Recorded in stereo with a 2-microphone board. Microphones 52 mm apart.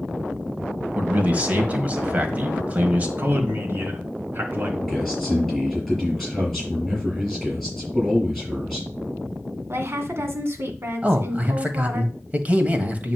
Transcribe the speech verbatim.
What really saved you was the fact that you proclaimed yourself. Colored media act like guests indeed at the Duke's house were never his guests, but always hers. Lay half a dozen sweetbreads. Oh, I had forgotten. Water. It came in after you.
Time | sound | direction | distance
0.9 | a man speaking | 30° right (ahead or behind) | 1.5 m
3.2 | a man speaking | 45° right (ahead or behind) | 2.5 m
4.8 | a man speaking | centre (ahead or behind) | 5.5 m
9.7 | a woman speaking | 55° right (ahead or behind) | 2.0 m
11.0 | a man speaking | 30° right (ahead or behind) | 1.2 m